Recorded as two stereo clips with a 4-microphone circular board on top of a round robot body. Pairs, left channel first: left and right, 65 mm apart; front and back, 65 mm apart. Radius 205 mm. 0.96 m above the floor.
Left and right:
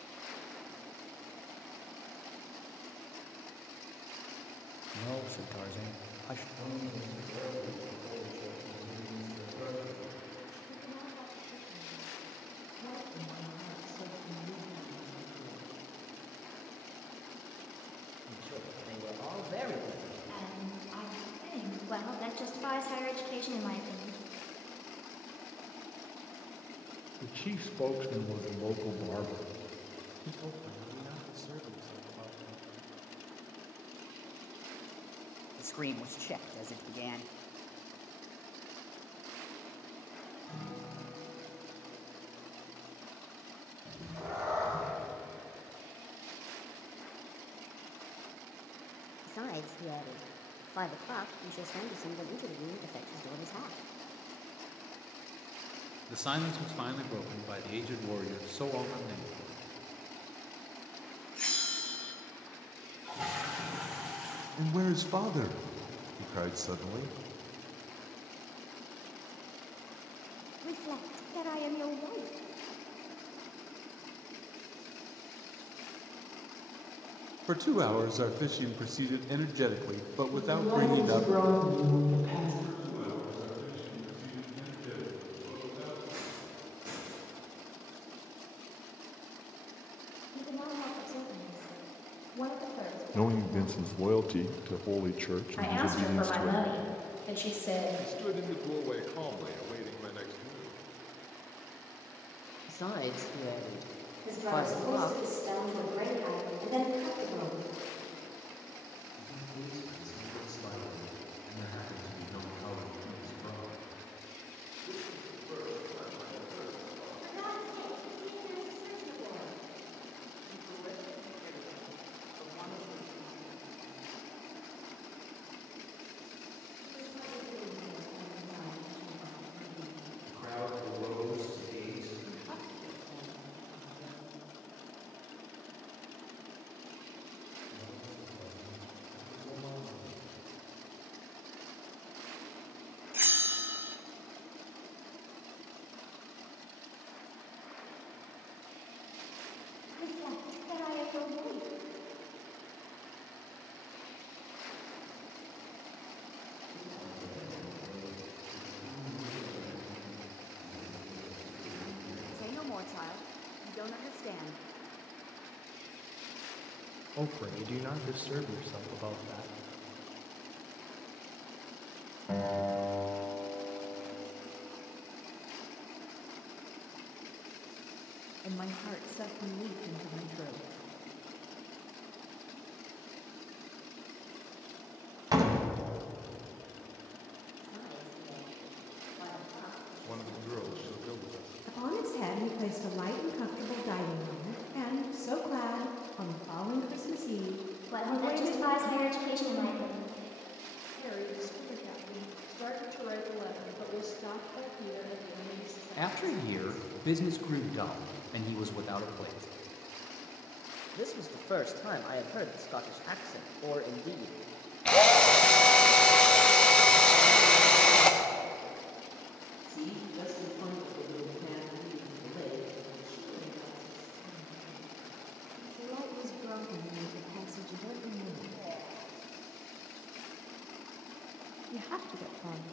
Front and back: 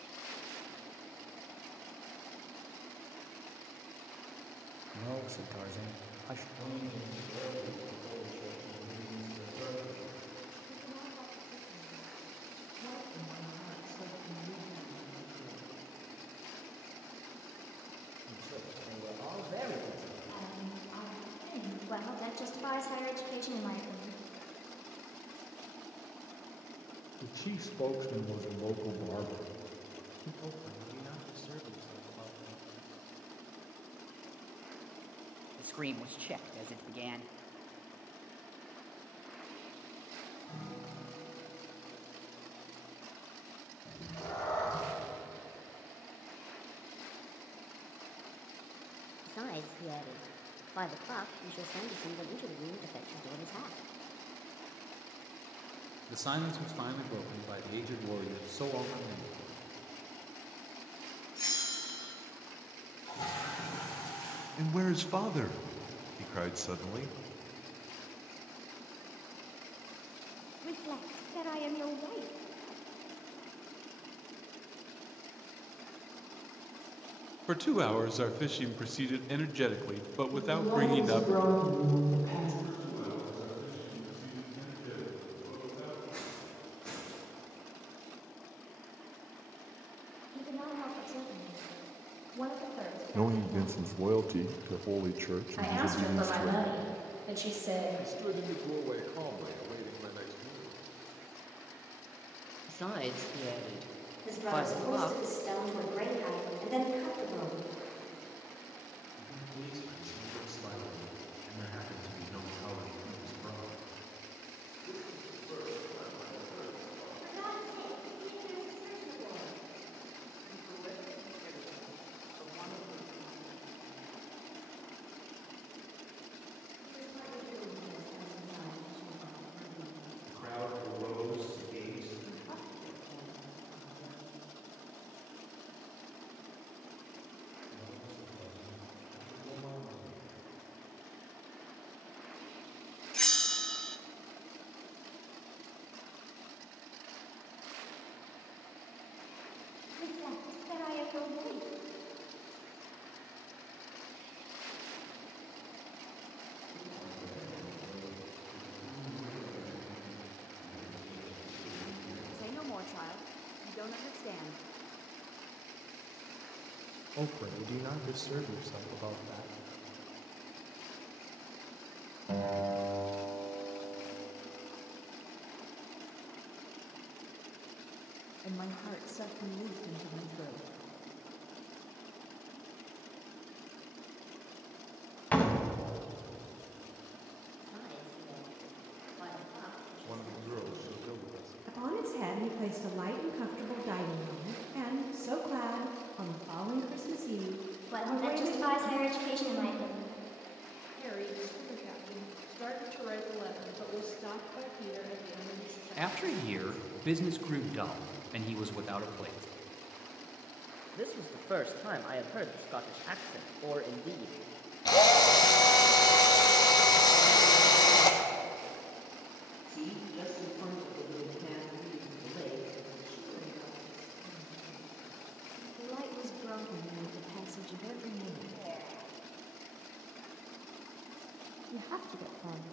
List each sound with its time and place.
4.9 s a man speaking: 140° left, 0.7 m
6.6 s a man speaking: 110° right, 5 m
10.7 s a woman speaking: 75° left, 1.5 m
13.1 s a woman speaking: 80° left, 1.2 m
18.3 s a man speaking: 155° right, 1.4 m
20.3 s a woman speaking: 5° left, 2 m
21.9 s a woman speaking: 25° left, 1.2 m
27.2 s a man speaking: 20° left, 0.9 m
30.4 s a man speaking: 70° right, 1.0 m
35.6 s a man speaking: 125° left, 0.6 m
40.5 s a guitar: 15° left, 4 m
43.9 s a cat meowing: 40° right, 0.6 m
49.3 s a woman speaking: 55° left, 0.6 m
56.1 s a man speaking: 165° right, 0.8 m
61.4 s a bell: 15° left, 0.7 m
63.0 s a toilet flushing: 15° right, 0.6 m
64.6 s a man speaking: 95° right, 0.6 m
70.6 s a woman speaking: 55° left, 0.8 m
77.5 s a man speaking: 85° right, 0.6 m
80.3 s a woman speaking: 35° right, 4 m
82.6 s a man speaking: 25° right, 5 m
86.1 s footsteps: 65° right, 3.5 m; by 87.3 s 75° right, 4 m
90.3 s a woman speaking: 100° left, 2 m
93.1 s a man speaking: 155° left, 0.6 m
95.6 s a woman speaking: 145° left, 1.9 m
98.0 s a man speaking: 165° left, 1.0 m
102.7 s a woman speaking: 80° left, 0.8 m
104.2 s a woman speaking: 85° right, 3 m
109.2 s a man speaking: 100° left, 2.5 m
114.8 s a man speaking: 35° right, 4 m
117.2 s a woman speaking: 130° right, 3.5 m
120.5 s a woman speaking: 55° left, 1.9 m
126.8 s a woman speaking: 100° right, 4.5 m
130.3 s a man speaking: 110° right, 3 m
132.2 s a woman speaking: 5° left, 1.8 m
137.7 s a man speaking: 105° left, 2.5 m
143.1 s a bell: 75° right, 0.8 m
150.0 s a woman speaking: 60° left, 1.8 m
156.7 s a man speaking: 55° right, 3 m
162.3 s a woman speaking: 45° left, 0.6 m
167.2 s a man speaking: 160° right, 0.6 m
172.3 s a guitar: 170° right, 2.0 m
178.4 s a woman speaking: 30° left, 1.0 m
185.3 s a door slam: 65° right, 0.8 m
187.6 s a woman speaking: 105° left, 2 m
190.1 s a man speaking: 165° left, 0.9 m
191.7 s a woman speaking: 130° left, 0.8 m
197.9 s a woman speaking: 80° left, 3 m
201.0 s a woman speaking: 70° left, 1.8 m
206.0 s a man speaking: 105° left, 0.8 m
211.0 s a man speaking: 120° left, 0.5 m
214.8 s a drill: 15° left, 0.6 m
219.7 s a woman speaking: 70° left, 1.7 m
223.0 s a woman speaking: 60° right, 4.5 m
225.6 s a woman speaking: 90° right, 1.0 m
228.5 s a man speaking: 75° right, 1.1 m
231.7 s a woman speaking: 155° right, 0.7 m